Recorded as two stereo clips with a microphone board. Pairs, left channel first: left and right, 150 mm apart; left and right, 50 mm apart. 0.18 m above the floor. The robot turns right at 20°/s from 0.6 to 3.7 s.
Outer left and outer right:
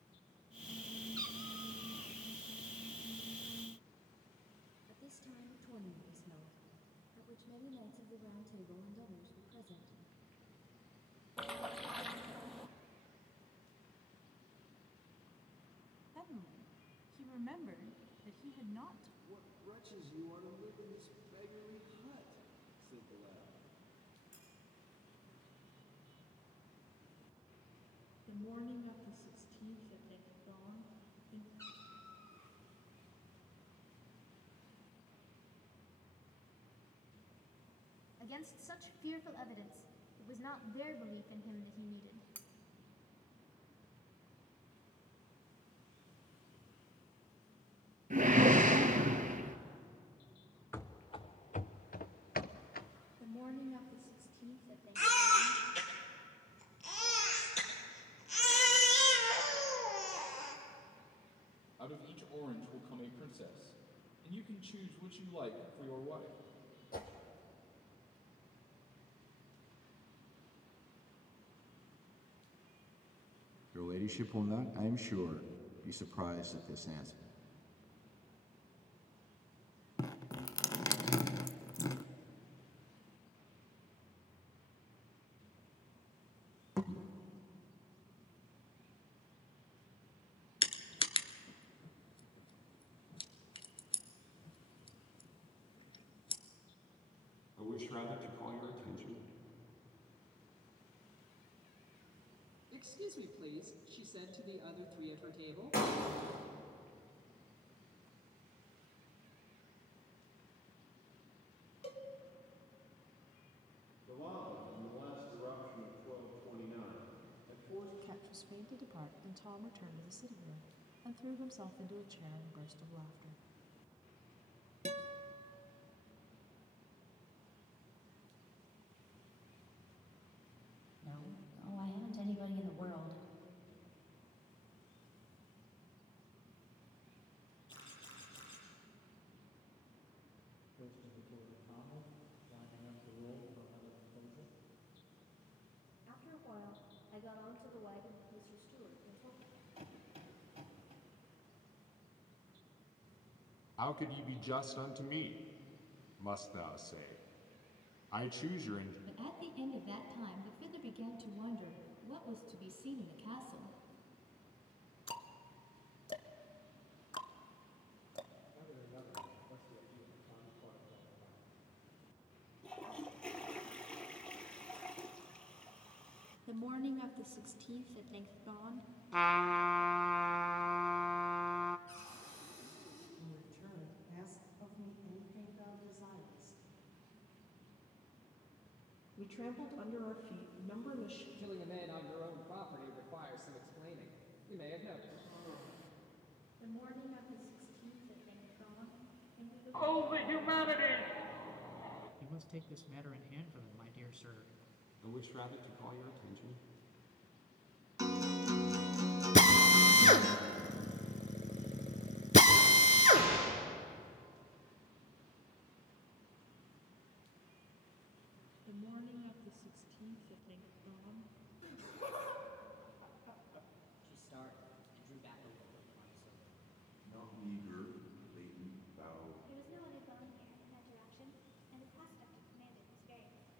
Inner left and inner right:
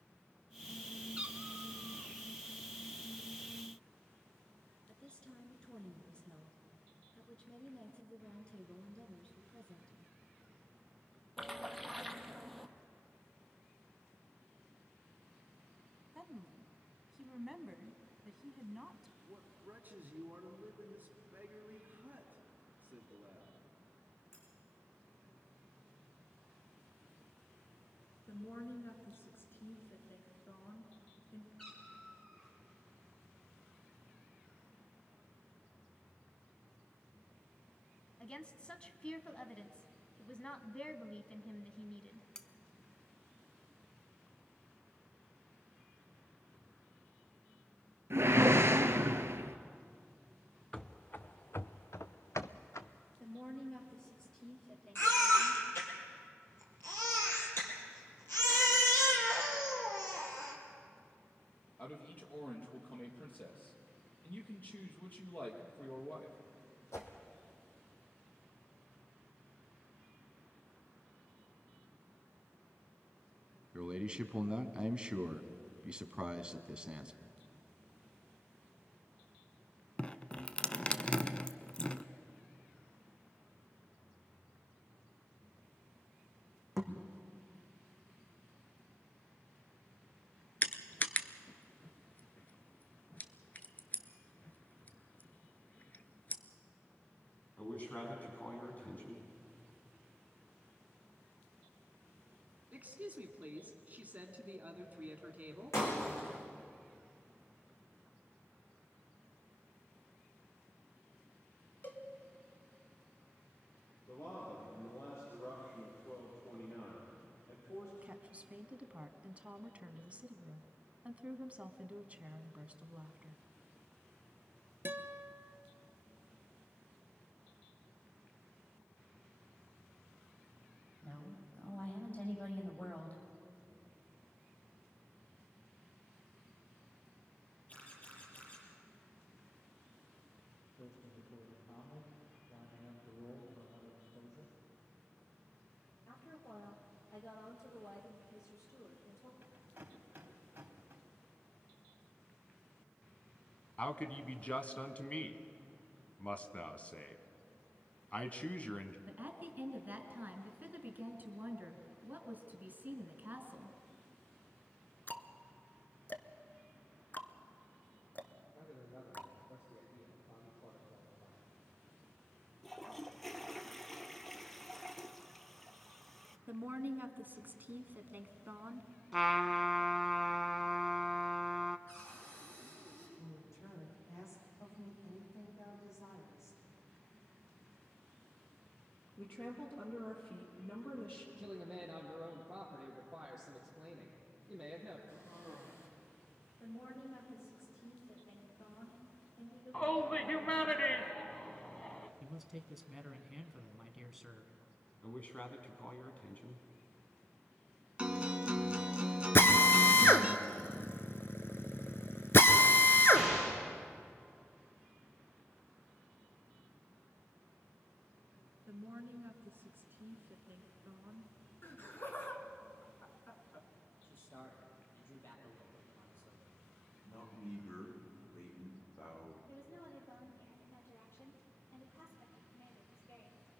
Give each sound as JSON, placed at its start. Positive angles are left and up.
{"t": 1.2, "sound": "a cat meowing", "side_deg": -25, "distance_m": 1.1}
{"t": 4.9, "sound": "a woman speaking", "side_deg": 20, "distance_m": 2.5}
{"t": 11.4, "sound": "a splash", "side_deg": 0, "distance_m": 1.6}
{"t": 16.1, "sound": "a woman speaking", "side_deg": -5, "distance_m": 1.0}
{"t": 19.2, "sound": "a man speaking", "side_deg": -35, "distance_m": 2.0}
{"t": 24.3, "sound": "cutlery clinking", "side_deg": 55, "distance_m": 8.5}
{"t": 28.3, "sound": "a woman speaking", "side_deg": 50, "distance_m": 2.5}
{"t": 31.6, "sound": "a cat meowing", "side_deg": 20, "distance_m": 4.5}
{"t": 38.2, "sound": "a woman speaking", "side_deg": 20, "distance_m": 1.0}
{"t": 42.4, "sound": "cutlery clinking", "side_deg": 15, "distance_m": 0.9}
{"t": 48.1, "sound": "a whoosh", "side_deg": -65, "distance_m": 1.2}
{"t": 50.7, "sound": "running footsteps", "side_deg": 15, "distance_m": 0.7}
{"t": 53.2, "sound": "a woman speaking", "side_deg": 15, "distance_m": 4.5}
{"t": 55.0, "sound": "a baby crying", "side_deg": 50, "distance_m": 3.5}
{"t": 61.8, "sound": "a man speaking", "side_deg": 40, "distance_m": 3.5}
{"t": 66.9, "sound": "a whoosh", "side_deg": 75, "distance_m": 2.0}
{"t": 73.7, "sound": "a man speaking", "side_deg": -20, "distance_m": 1.2}
{"t": 80.0, "sound": "dripping", "side_deg": 25, "distance_m": 0.7}
{"t": 86.8, "sound": "a thud", "side_deg": 0, "distance_m": 3.0}
{"t": 90.6, "sound": "crushing", "side_deg": 35, "distance_m": 0.9}
{"t": 97.6, "sound": "a man speaking", "side_deg": 35, "distance_m": 7.0}
{"t": 102.7, "sound": "a woman speaking", "side_deg": -35, "distance_m": 2.0}
{"t": 105.7, "sound": "breaking glass", "side_deg": 80, "distance_m": 5.5}
{"t": 111.8, "sound": "a cowbell", "side_deg": 45, "distance_m": 1.7}
{"t": 114.1, "sound": "a man speaking", "side_deg": 75, "distance_m": 6.5}
{"t": 118.0, "sound": "a woman speaking", "side_deg": -30, "distance_m": 1.1}
{"t": 124.8, "sound": "a guitar", "side_deg": -50, "distance_m": 1.2}
{"t": 131.0, "sound": "a woman speaking", "side_deg": 35, "distance_m": 6.5}
{"t": 137.7, "sound": "a camera shutter", "side_deg": 30, "distance_m": 7.0}
{"t": 140.8, "sound": "a man speaking", "side_deg": 75, "distance_m": 6.5}
{"t": 146.1, "sound": "a woman speaking", "side_deg": 75, "distance_m": 4.5}
{"t": 149.4, "sound": "a rattle", "side_deg": -40, "distance_m": 3.5}
{"t": 153.8, "sound": "a man speaking", "side_deg": 30, "distance_m": 1.2}
{"t": 159.1, "sound": "a woman speaking", "side_deg": -40, "distance_m": 2.5}
{"t": 165.1, "sound": "ticking", "side_deg": 40, "distance_m": 0.8}
{"t": 168.5, "sound": "a man speaking", "side_deg": 60, "distance_m": 4.5}
{"t": 172.6, "sound": "a toilet flushing", "side_deg": 5, "distance_m": 0.8}
{"t": 176.5, "sound": "a woman speaking", "side_deg": -40, "distance_m": 1.5}
{"t": 179.1, "sound": "a trumpet", "side_deg": 0, "distance_m": 0.9}
{"t": 181.9, "sound": "a cupboard door", "side_deg": 55, "distance_m": 8.0}
{"t": 183.2, "sound": "a woman speaking", "side_deg": 80, "distance_m": 8.5}
{"t": 189.2, "sound": "a woman speaking", "side_deg": 45, "distance_m": 4.5}
{"t": 191.4, "sound": "a man speaking", "side_deg": 5, "distance_m": 4.0}
{"t": 195.1, "sound": "a cough", "side_deg": 70, "distance_m": 7.0}
{"t": 196.6, "sound": "a woman speaking", "side_deg": 85, "distance_m": 10.0}
{"t": 199.7, "sound": "a shout", "side_deg": 25, "distance_m": 1.3}
{"t": 202.2, "sound": "a man speaking", "side_deg": -5, "distance_m": 1.4}
{"t": 205.0, "sound": "a man speaking", "side_deg": 30, "distance_m": 1.4}
{"t": 208.0, "sound": "a guitar", "side_deg": -25, "distance_m": 1.9}
{"t": 209.3, "sound": "a drill", "side_deg": 55, "distance_m": 1.2}
{"t": 213.1, "sound": "an explosion", "side_deg": 80, "distance_m": 9.0}
{"t": 218.7, "sound": "a woman speaking", "side_deg": -45, "distance_m": 2.5}
{"t": 221.6, "sound": "laughter", "side_deg": 50, "distance_m": 2.5}
{"t": 224.0, "sound": "a man speaking", "side_deg": 50, "distance_m": 5.5}
{"t": 227.0, "sound": "a man speaking", "side_deg": 75, "distance_m": 8.0}
{"t": 229.5, "sound": "a woman speaking", "side_deg": 60, "distance_m": 5.0}